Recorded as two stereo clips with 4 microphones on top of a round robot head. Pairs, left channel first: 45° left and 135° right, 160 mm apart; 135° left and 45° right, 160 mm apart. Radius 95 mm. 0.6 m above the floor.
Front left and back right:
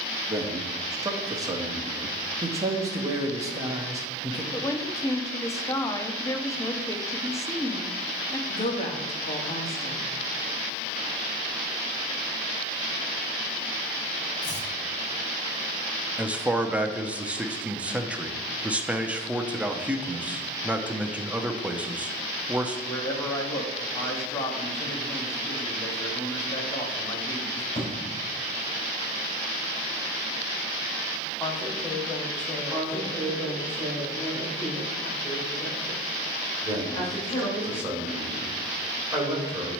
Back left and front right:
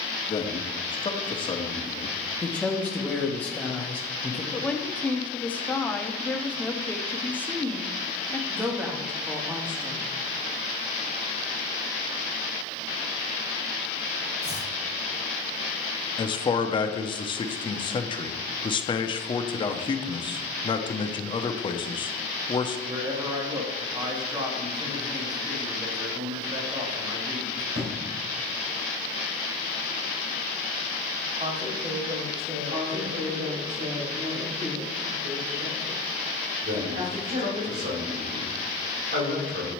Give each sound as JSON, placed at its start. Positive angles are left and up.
{"t": 0.3, "sound": "a man speaking", "azimuth_deg": 170, "distance_m": 1.1}
{"t": 2.4, "sound": "a man speaking", "azimuth_deg": -165, "distance_m": 0.8}
{"t": 4.5, "sound": "a woman speaking", "azimuth_deg": 75, "distance_m": 0.7}
{"t": 8.5, "sound": "a woman speaking", "azimuth_deg": 25, "distance_m": 1.3}
{"t": 14.4, "sound": "chopping", "azimuth_deg": 0, "distance_m": 2.0}
{"t": 16.2, "sound": "a man speaking", "azimuth_deg": 150, "distance_m": 0.6}
{"t": 22.9, "sound": "a man speaking", "azimuth_deg": -5, "distance_m": 1.3}
{"t": 27.8, "sound": "an explosion", "azimuth_deg": -20, "distance_m": 3.0}
{"t": 31.4, "sound": "a woman speaking", "azimuth_deg": -30, "distance_m": 1.2}
{"t": 32.7, "sound": "a woman speaking", "azimuth_deg": -25, "distance_m": 3.0}
{"t": 36.6, "sound": "a man speaking", "azimuth_deg": -55, "distance_m": 2.5}